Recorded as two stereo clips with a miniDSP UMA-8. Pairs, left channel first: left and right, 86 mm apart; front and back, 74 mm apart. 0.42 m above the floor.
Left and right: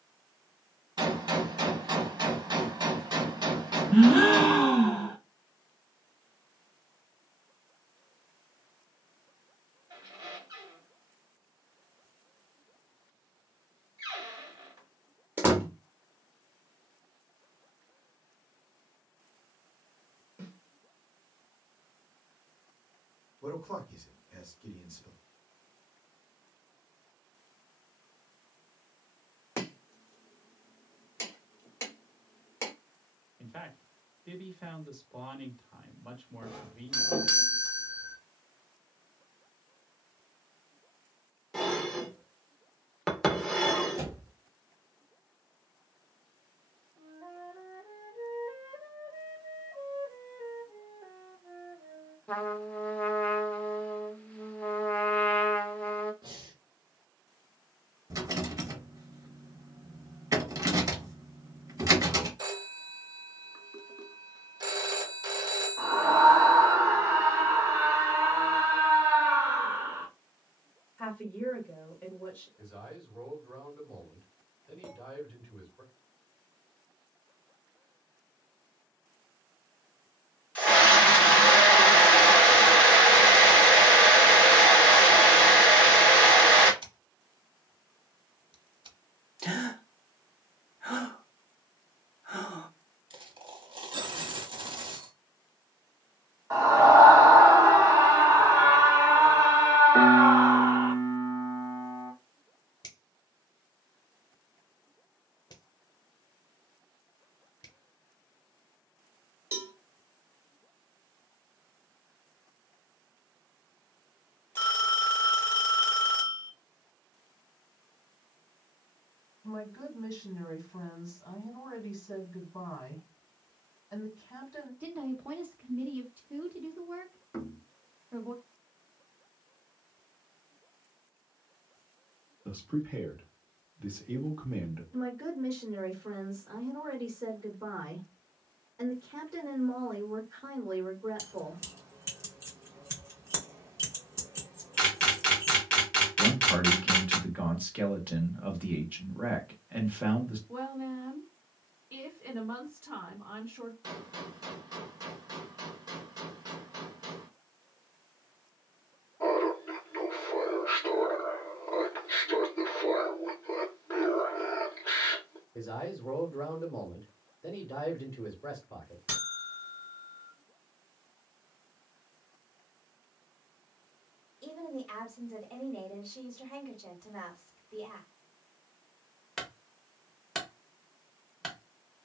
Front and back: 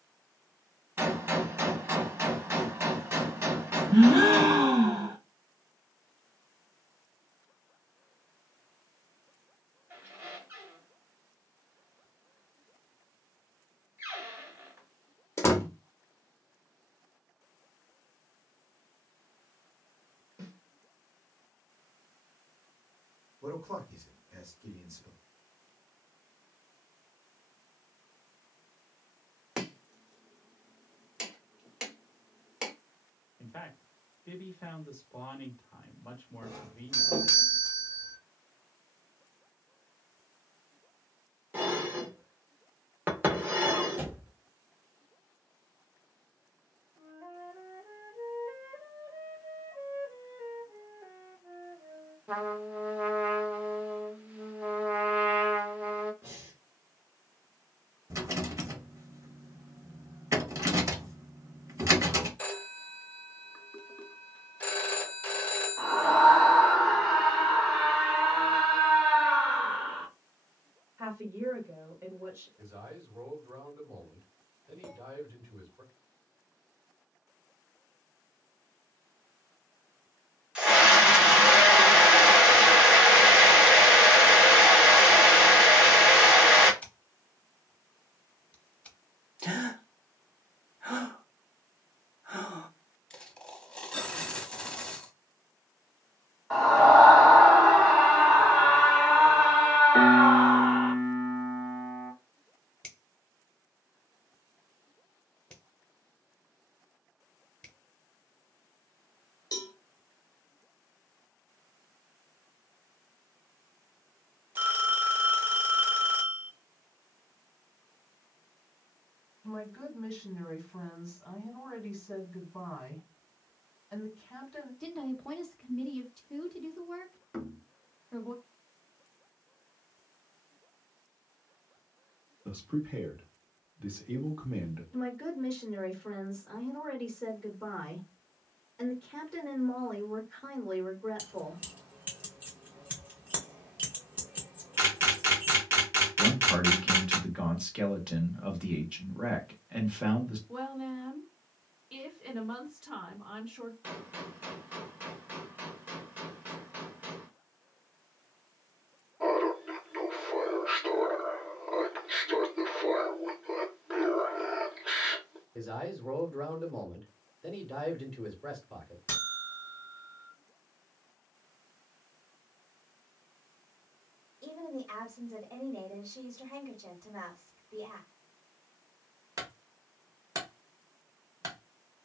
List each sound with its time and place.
1.0 s a gunshot: 120° right, 0.7 m
3.9 s a gasp: 170° left, 1.5 m
9.9 s a squeak: 125° right, 1.4 m
15.4 s a door slam: 30° right, 0.7 m
20.4 s a snare drum: 140° right, 1.2 m
23.4 s a man speaking: 170° left, 1.7 m
29.6 s chopping: 105° left, 0.9 m
33.4 s a man speaking: 15° right, 0.8 m
36.4 s a doorbell: 170° right, 1.6 m
41.5 s dishes clattering: 170° left, 0.7 m
44.0 s a door slam: 125° right, 0.7 m
47.0 s a flute: 130° right, 1.3 m
52.3 s a trumpet: 140° left, 0.5 m
56.2 s breathing: 120° right, 0.9 m
58.1 s a rattle: 135° right, 0.6 m
62.4 s a phone ringing: 65° right, 0.7 m
65.8 s a scream: 85° right, 1.0 m
71.0 s a woman speaking: 155° left, 1.1 m
72.6 s a man speaking: 175° left, 1.7 m
74.8 s a clink: 85° right, 0.9 m
80.5 s a scream: 135° left, 1.5 m
86.8 s scissors: 70° right, 0.6 m
89.4 s a gasp: 160° right, 1.2 m
93.1 s a dropped coin: 75° right, 0.5 m
96.5 s a scream: 85° right, 1.4 m
99.9 s a piano: 85° left, 0.8 m
102.8 s a finger snap: 75° left, 0.9 m
109.5 s a cowbell: 30° right, 0.7 m
114.5 s a phone ringing: 140° left, 0.7 m
119.4 s a woman speaking: 75° left, 1.5 m
124.8 s a woman speaking: 75° right, 0.8 m
127.3 s knocking: 85° left, 1.0 m
132.4 s a man speaking: 135° right, 1.1 m
134.9 s a woman speaking: 80° right, 1.0 m
141.2 s keys jangling: 125° right, 0.9 m
144.8 s a camera shutter: 160° left, 0.9 m
146.2 s a man speaking: 125° right, 0.8 m
150.5 s a woman speaking: 110° right, 1.0 m
153.8 s a gunshot: 120° right, 0.7 m
159.2 s laughter: 115° left, 0.8 m
165.6 s a man speaking: 80° left, 1.0 m
169.1 s a buzzer: 30° right, 1.6 m
174.4 s a woman speaking: 175° left, 1.6 m
179.4 s a clunk: 175° left, 0.8 m